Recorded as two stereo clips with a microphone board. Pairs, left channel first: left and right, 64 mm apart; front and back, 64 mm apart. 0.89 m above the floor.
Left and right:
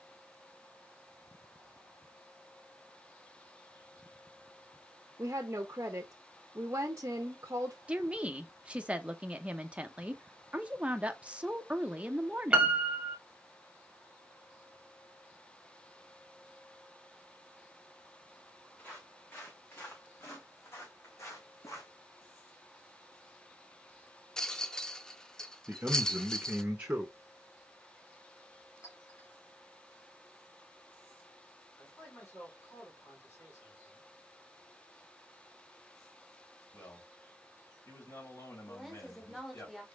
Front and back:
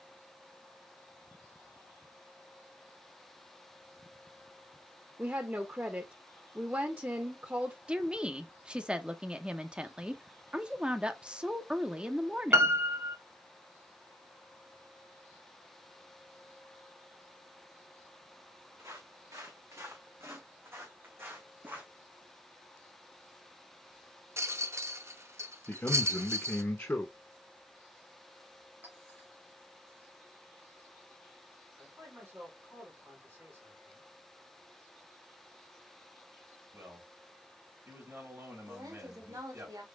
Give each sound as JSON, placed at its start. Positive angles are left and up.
{"t": 5.2, "sound": "a woman speaking", "azimuth_deg": -130, "distance_m": 0.6}
{"t": 7.9, "sound": "a woman speaking", "azimuth_deg": -130, "distance_m": 0.6}
{"t": 12.5, "sound": "a piano", "azimuth_deg": -160, "distance_m": 1.0}
{"t": 18.8, "sound": "footsteps", "azimuth_deg": 150, "distance_m": 3.0}
{"t": 24.4, "sound": "a rattle", "azimuth_deg": 165, "distance_m": 0.5}
{"t": 25.7, "sound": "a man speaking", "azimuth_deg": -35, "distance_m": 0.9}
{"t": 28.8, "sound": "a clink", "azimuth_deg": 125, "distance_m": 3.5}
{"t": 31.8, "sound": "a man speaking", "azimuth_deg": 135, "distance_m": 3.5}
{"t": 36.7, "sound": "a man speaking", "azimuth_deg": 125, "distance_m": 3.5}
{"t": 38.7, "sound": "a woman speaking", "azimuth_deg": 175, "distance_m": 1.6}